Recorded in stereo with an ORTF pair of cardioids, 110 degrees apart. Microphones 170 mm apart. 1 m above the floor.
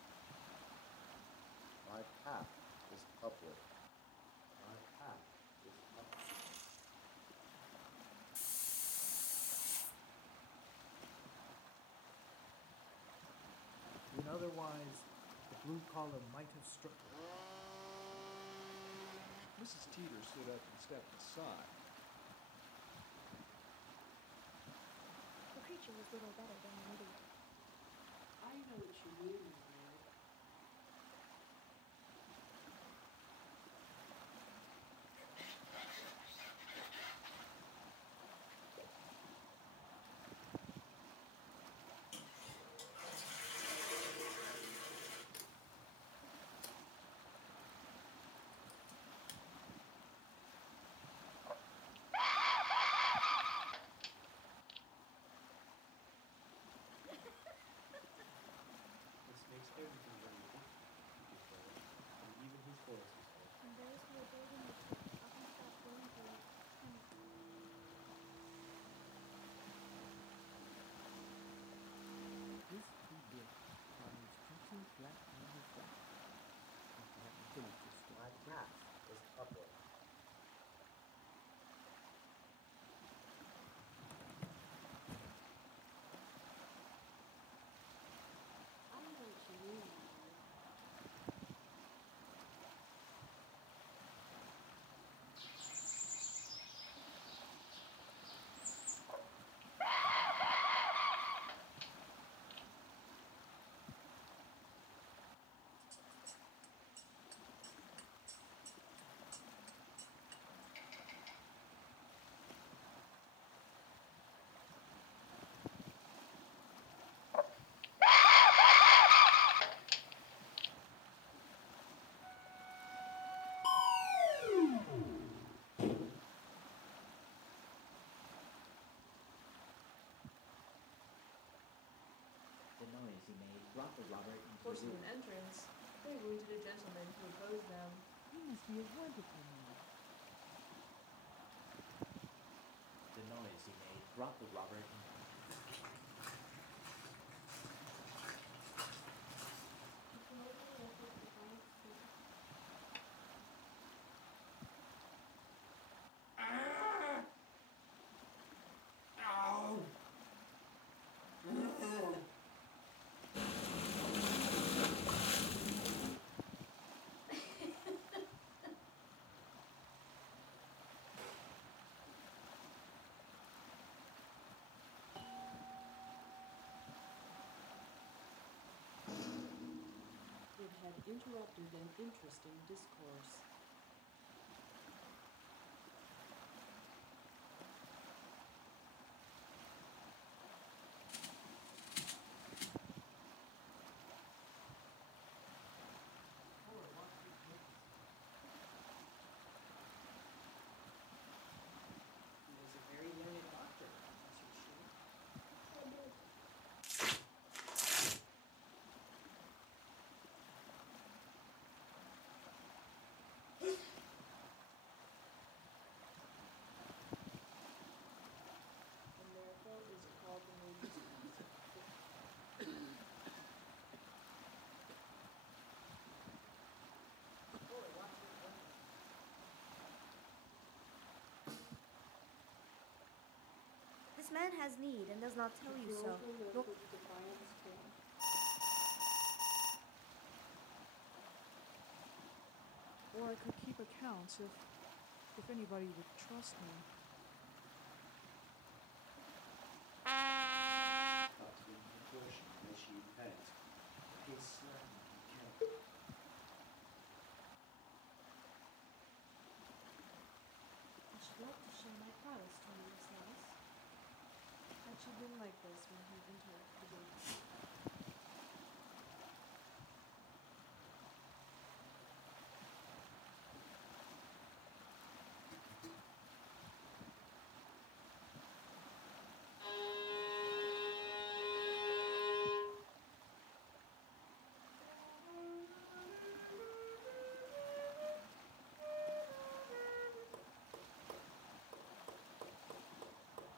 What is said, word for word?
My path is upward. My path is upward. When otherwise the blue collar might have struck her. Missus Teeter stood up and stepped aside. The creature was little better than an idiot. I know what you mean, Mary. Everything very different, and even his voice is heard. And those who are building the church often stop going through it. This he did while he was stretching flat on his back. After having finished his story. My path is upward. The noise he made brought the robber into forcing an entrance. They wounded a gentleman who opposed them. He must be a wonderful man. The noise he made brought the robber into had interrupted an interesting discourse. He was a very learned doctor, answered she. This man has need and does not tell you so. Look. Or I could keep accounts if, if anybody would trust me. But in proportion as she repent, his slang became. I should like to share my prowess to you, Miss Alice. Had she been like this when he entered the gate?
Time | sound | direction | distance
1.8 | a man speaking | 20° left | 1.7 m
4.6 | a man speaking | 25° left | 3 m
6.1 | a dropped coin | 40° right | 2.5 m
8.3 | a hiss | 65° left | 1.5 m
13.9 | a man speaking | 10° left | 1.3 m
17.0 | a blender | straight ahead | 0.7 m
19.6 | a man speaking | 50° left | 1.1 m
25.6 | a woman speaking | 10° left | 1.0 m
28.4 | a woman speaking | 55° left | 3 m
35.2 | a squeak | 45° left | 4.5 m
38.8 | a pop | 20° left | 5 m
42.1 | a toilet flushing | 40° left | 3.5 m
45.3 | a camera shutter | 60° left | 2.0 m
51.5 | a scream | 5° left | 1.2 m
57.1 | a giggle | 5° right | 1.2 m
59.3 | a man speaking | 45° right | 2.5 m
63.6 | a woman speaking | 60° right | 1.3 m
67.1 | a microwave | 65° right | 2 m
72.7 | a man speaking | 10° left | 0.8 m
78.1 | a man speaking | 15° left | 4.5 m
83.7 | a cupboard door | 10° left | 0.7 m
88.9 | a woman speaking | 20° right | 2.5 m
95.4 | a bird | 30° left | 7 m
99.1 | a scream | 10° left | 2.5 m
105.8 | scissors | 15° right | 1.2 m
110.8 | tapping | 45° left | 5 m
117.3 | a scream | 65° left | 0.6 m
122.2 | a flute | 5° right | 2 m
123.6 | crushing | 45° left | 1.2 m
132.8 | a man speaking | 65° left | 1.4 m
134.6 | a woman speaking | 20° left | 3.5 m
138.3 | a woman speaking | 45° left | 0.6 m
143.2 | a man speaking | 15° right | 2 m
145.2 | footsteps | 15° left | 5 m
150.1 | a woman speaking | 65° left | 5.5 m
152.9 | a snare drum | 10° left | 0.8 m
156.4 | a shout | 50° left | 3 m
163.3 | breathing | 35° left | 1.1 m
167.3 | a giggle | 60° left | 5 m
171.2 | a gunshot | 50° right | 1.7 m
175.2 | a bell | 10° right | 2.5 m
179.1 | a rattle | 20° left | 0.6 m
180.6 | a woman speaking | 35° right | 2 m
191.1 | a bird | 70° left | 1.7 m
196.6 | a man speaking | 25° left | 6.5 m
202.5 | a man speaking | 50° left | 3 m
205.5 | a child speaking | 70° left | 2.5 m
206.8 | tearing paper | straight ahead | 1.2 m
213.6 | a sneeze | 55° left | 3 m
219.2 | a woman speaking | 25° right | 2 m
220.8 | a cough | 35° right | 0.8 m
227.7 | a man speaking | 20° left | 5 m
231.5 | a snare drum | 20° right | 1.1 m
234.2 | a woman speaking | 65° right | 0.9 m
235.6 | a woman speaking | 35° left | 4 m
238.2 | an alarm | 25° left | 1.0 m
243.1 | a woman speaking | 55° left | 0.5 m
250.1 | a trumpet | 10° right | 0.5 m
251.4 | a man speaking | 45° left | 6 m
255.6 | a cowbell | 55° left | 1.8 m
261.1 | a woman speaking | 45° right | 1.9 m
264.8 | a woman speaking | 5° left | 1.8 m
267.2 | a whoosh | 40° left | 7 m
273.5 | a cupboard door | 10° left | 1.3 m
275.4 | a zipper | 60° left | 6.5 m
279.6 | a violin | 25° left | 0.6 m
284.8 | a flute | 60° right | 2.5 m
290.3 | tapping | 45° right | 3 m